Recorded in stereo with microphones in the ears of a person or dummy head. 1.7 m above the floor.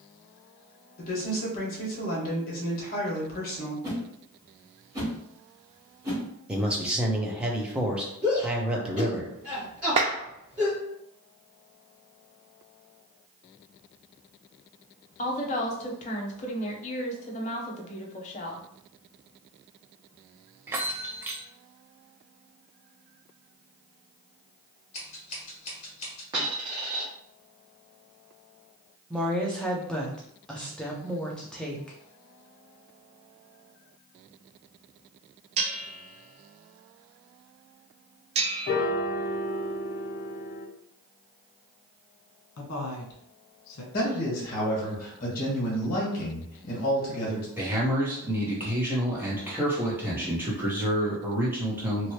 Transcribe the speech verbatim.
The business that brings me to London isn't entirely personal. They must be sending a heavy force higher up the river. All the dolls took turns putting their ears to the mouth of the beautiful shell. Marius had but a step more to take. Abide. That it is, however, a genuine liking in altogether. The hammers need occasional and careful attention to preserve original tone quality.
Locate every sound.
1.0 s a woman speaking: 50° left (ahead or behind), 1.4 m
3.8 s a whoosh: 20° right (ahead or behind), 1.8 m
6.5 s a man speaking: 5° right (ahead or behind), 0.8 m
8.2 s a shout: 5° right (ahead or behind), 1.5 m
10.0 s a clap: 25° right (ahead or behind), 0.6 m
15.2 s a woman speaking: 40° left (ahead or behind), 0.8 m
20.7 s a bell: 15° right (ahead or behind), 0.5 m
24.9 s scissors: 40° left (ahead or behind), 1.6 m
26.3 s a dropped coin: 30° right (ahead or behind), 1.3 m
29.1 s a woman speaking: centre (ahead or behind), 0.6 m
35.6 s a bell: 30° right (ahead or behind), 0.8 m
38.7 s a piano: 50° left (ahead or behind), 0.6 m
42.6 s a woman speaking: 75° left (ahead or behind), 1.1 m
43.9 s a man speaking: 50° left (ahead or behind), 1.6 m
47.6 s a man speaking: 10° right (ahead or behind), 1.4 m